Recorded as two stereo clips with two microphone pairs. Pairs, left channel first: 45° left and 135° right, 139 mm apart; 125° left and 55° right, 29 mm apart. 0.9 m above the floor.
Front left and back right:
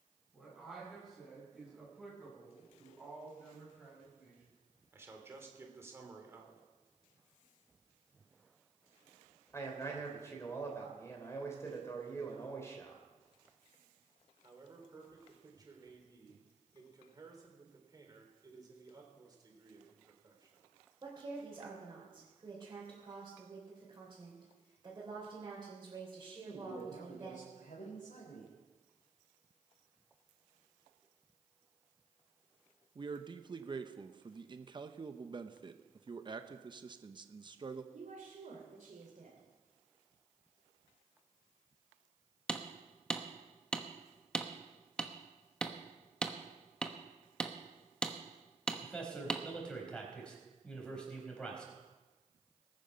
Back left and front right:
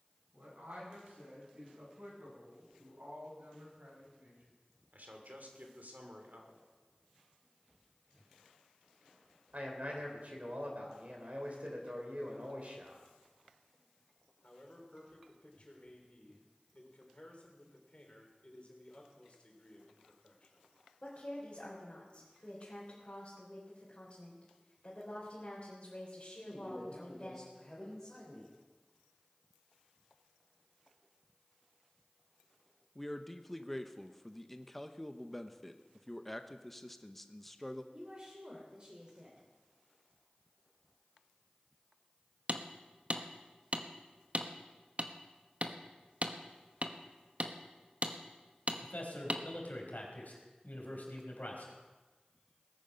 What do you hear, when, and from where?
0.3 s a man speaking: 50° right, 9 m; by 4.5 s 55° right, 5.5 m
4.9 s a man speaking: 65° right, 2.5 m
9.5 s a man speaking: 25° right, 3 m
14.4 s a man speaking: 165° left, 3.5 m
21.0 s a woman speaking: 160° left, 3.5 m
26.4 s a man speaking: 50° left, 4 m
33.0 s a man speaking: 150° right, 0.9 m
37.9 s a woman speaking: 110° right, 2.5 m
42.5 s hammering: 35° right, 1.0 m
48.8 s a man speaking: 130° left, 4 m